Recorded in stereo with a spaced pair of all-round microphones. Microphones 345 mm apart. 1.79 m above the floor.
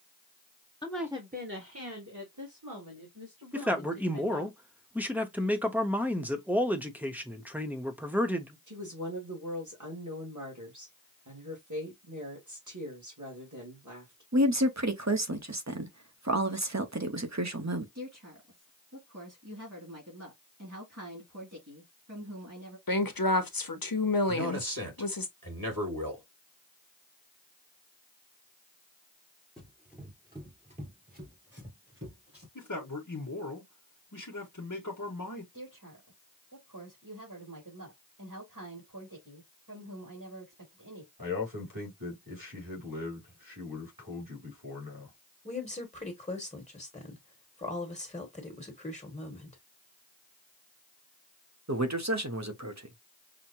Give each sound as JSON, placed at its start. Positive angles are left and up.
{"t": 0.8, "sound": "a woman speaking", "side_deg": 15, "distance_m": 0.7}
{"t": 3.5, "sound": "a man speaking", "side_deg": -5, "distance_m": 0.9}
{"t": 8.7, "sound": "a woman speaking", "side_deg": -55, "distance_m": 1.7}
{"t": 14.3, "sound": "a woman speaking", "side_deg": -50, "distance_m": 0.8}
{"t": 17.9, "sound": "a woman speaking", "side_deg": -45, "distance_m": 2.5}
{"t": 22.9, "sound": "a woman speaking", "side_deg": 80, "distance_m": 0.9}
{"t": 24.3, "sound": "a man speaking", "side_deg": -75, "distance_m": 2.5}
{"t": 29.6, "sound": "running footsteps", "side_deg": 5, "distance_m": 1.8}
{"t": 32.5, "sound": "a man speaking", "side_deg": 55, "distance_m": 1.1}
{"t": 35.5, "sound": "a woman speaking", "side_deg": -70, "distance_m": 3.5}
{"t": 41.2, "sound": "a man speaking", "side_deg": -70, "distance_m": 3.0}
{"t": 45.5, "sound": "a woman speaking", "side_deg": 20, "distance_m": 1.5}
{"t": 51.7, "sound": "a man speaking", "side_deg": -50, "distance_m": 0.9}